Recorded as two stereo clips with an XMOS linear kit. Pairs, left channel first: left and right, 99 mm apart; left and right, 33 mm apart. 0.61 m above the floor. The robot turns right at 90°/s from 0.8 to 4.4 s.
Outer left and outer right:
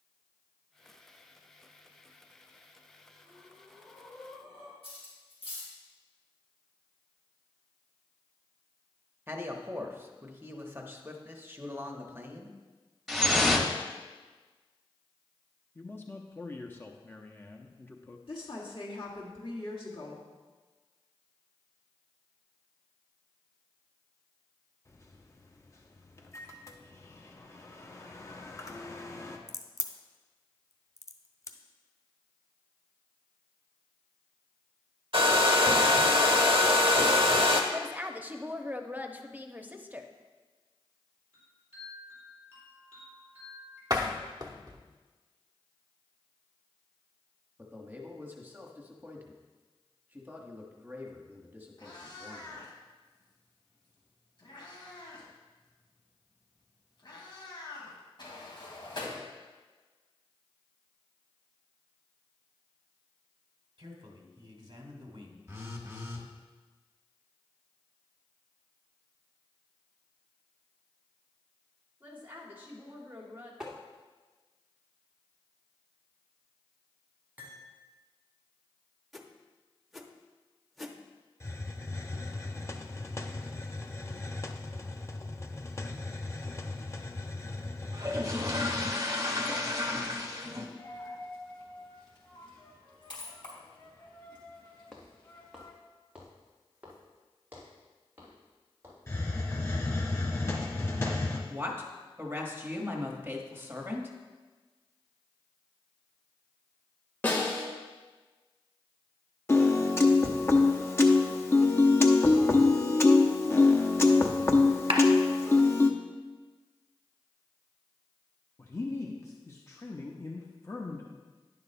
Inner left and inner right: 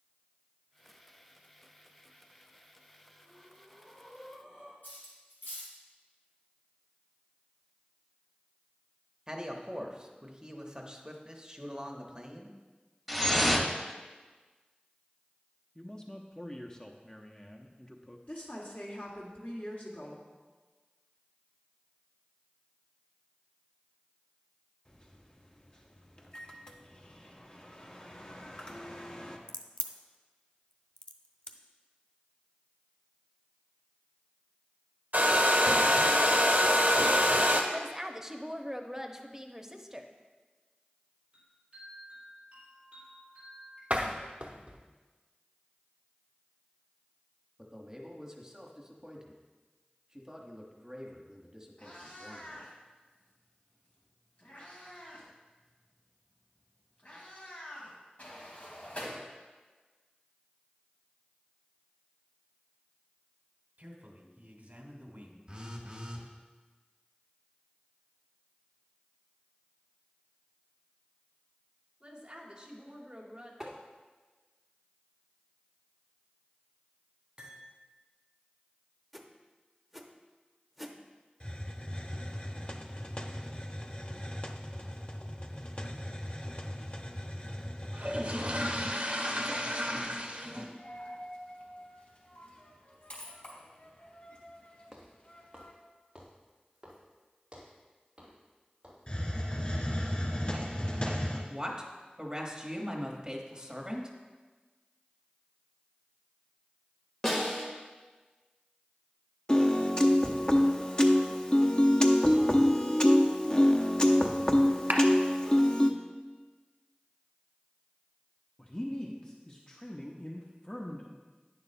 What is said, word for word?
Had he a horse, would he with such swiftness shoot along the plain? You must not flurry yourself, Mary Ann, interposed. This, I say, happened three years ago. She bore her a grudge for being her sister. But though Mabel was herself disappointed, she thought he looked graver than the disappointment warned her. Carefully, he examined the wing. Let us add that she bore her a grudge. What? Arrest you, my most faithful servant? What he needs is training in firmdom.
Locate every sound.
3.2 s breathing: 55° right, 3.5 m; by 4.7 s 50° left, 3.5 m
4.8 s cutlery clinking: 70° left (ahead or behind), 3 m
9.3 s a man speaking: 20° right (ahead or behind), 0.9 m
13.1 s dripping: 5° left (ahead or behind), 1.1 m
15.8 s a man speaking: 20° left (ahead or behind), 0.7 m
18.3 s a woman speaking: 60° left (ahead or behind), 1.9 m
24.9 s a microwave: 30° left (ahead or behind), 0.8 m
29.5 s a crack: 30° left (ahead or behind), 0.7 m
35.1 s a hair dryer: 60° right (ahead or behind), 1.1 m
37.7 s a woman speaking: 15° right (ahead or behind), 0.7 m
41.3 s a chime: 30° right (ahead or behind), 4.5 m
43.9 s a door slam: 40° right (ahead or behind), 1.0 m
47.6 s a man speaking: 20° right (ahead or behind), 1.2 m
51.8 s a cat meowing: 50° left (ahead or behind), 2.0 m
58.2 s a sliding door: 50° left (ahead or behind), 1.8 m
63.8 s a man speaking: 50° right (ahead or behind), 1.9 m
65.5 s a phone buzzing: 25° right (ahead or behind), 1.2 m
72.0 s a woman speaking: 20° right (ahead or behind), 2.5 m
73.6 s tapping: 5° right (ahead or behind), 1.9 m
77.4 s cutlery clinking: 20° right (ahead or behind), 2.5 m
79.1 s a whoosh: centre (ahead or behind), 0.7 m
81.4 s a hiss: 30° left (ahead or behind), 0.6 m
87.9 s a toilet flushing: 35° right (ahead or behind), 1.3 m
90.8 s a dropped coin: 55° left (ahead or behind), 2.5 m
94.9 s footsteps: 10° left (ahead or behind), 1.9 m; by 99.7 s 25° right (ahead or behind), 7.5 m
99.1 s a hiss: 35° left (ahead or behind), 1.8 m
101.5 s a woman speaking: 20° right (ahead or behind), 1.2 m
107.2 s a snare drum: 20° left (ahead or behind), 1.8 m
109.5 s a piano: 25° left (ahead or behind), 0.8 m
114.9 s a clap: 60° right (ahead or behind), 1.2 m
118.6 s a man speaking: 30° left (ahead or behind), 0.8 m